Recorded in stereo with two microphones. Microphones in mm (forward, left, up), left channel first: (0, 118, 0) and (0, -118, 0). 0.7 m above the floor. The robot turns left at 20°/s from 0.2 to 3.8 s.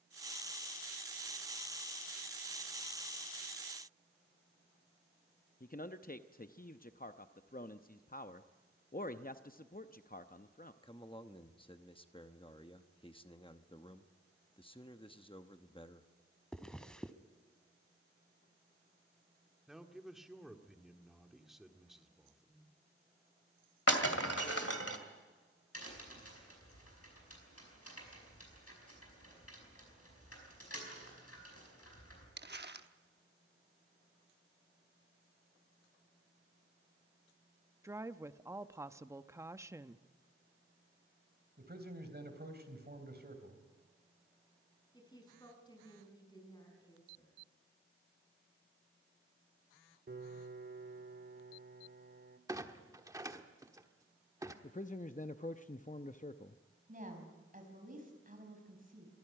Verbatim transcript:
He can undertake to heave Jakark off the throne and seize power, or he has to support Jakark on the throne. Come along then, said Miss Berengaria, hastening out of the room. The sooner this is over, the better. Now give us your opinion, Noddy, said Missus Boffin. Drive with all possible caution. The prisoners then approached and formed a circle. If you spoke to him, he did not answer. The prisoners then approached and formed a circle. Now, as Maurice, out of conceit,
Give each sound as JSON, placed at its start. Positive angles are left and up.
{"t": 5.6, "sound": "a man speaking", "side_deg": 40, "distance_m": 0.6}
{"t": 10.8, "sound": "a man speaking", "side_deg": 20, "distance_m": 1.0}
{"t": 16.5, "sound": "a zipper", "side_deg": 5, "distance_m": 0.9}
{"t": 19.7, "sound": "a man speaking", "side_deg": 0, "distance_m": 1.5}
{"t": 23.9, "sound": "breaking glass", "side_deg": 85, "distance_m": 2.0}
{"t": 25.7, "sound": "a crack", "side_deg": 80, "distance_m": 5.0}
{"t": 32.4, "sound": "crumpling", "side_deg": -45, "distance_m": 0.9}
{"t": 37.8, "sound": "a woman speaking", "side_deg": -10, "distance_m": 0.6}
{"t": 41.6, "sound": "a man speaking", "side_deg": -45, "distance_m": 3.0}
{"t": 44.9, "sound": "a woman speaking", "side_deg": 15, "distance_m": 6.0}
{"t": 50.1, "sound": "a piano", "side_deg": -50, "distance_m": 1.2}
{"t": 52.5, "sound": "a clunk", "side_deg": -15, "distance_m": 1.2}
{"t": 54.6, "sound": "a man speaking", "side_deg": 35, "distance_m": 0.5}
{"t": 56.9, "sound": "a woman speaking", "side_deg": -35, "distance_m": 4.5}